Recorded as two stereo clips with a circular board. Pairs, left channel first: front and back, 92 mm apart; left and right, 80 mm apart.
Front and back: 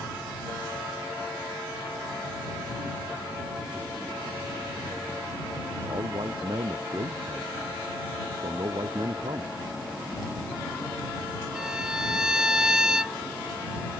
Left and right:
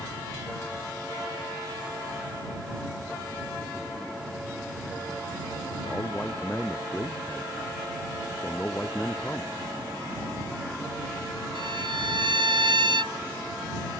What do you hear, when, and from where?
5.8 s a man speaking: 160° left
11.6 s a violin: 95° right